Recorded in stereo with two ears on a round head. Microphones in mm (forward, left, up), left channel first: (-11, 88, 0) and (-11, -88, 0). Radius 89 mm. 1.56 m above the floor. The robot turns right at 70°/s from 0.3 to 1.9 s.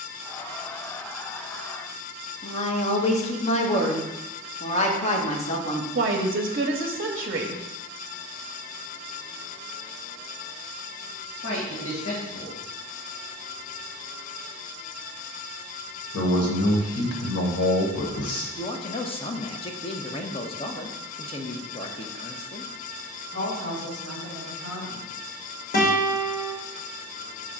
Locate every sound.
2.4 s a woman speaking: 35° left (ahead or behind), 1.1 m
6.0 s a woman speaking: 45° right (ahead or behind), 0.6 m
11.4 s a man speaking: 80° left, 1.9 m
16.1 s a man speaking: 85° left, 1.7 m
18.6 s a man speaking: 30° left (ahead or behind), 0.8 m
23.3 s a woman speaking: 85° left, 3 m
25.7 s a guitar: 50° left (ahead or behind), 1.2 m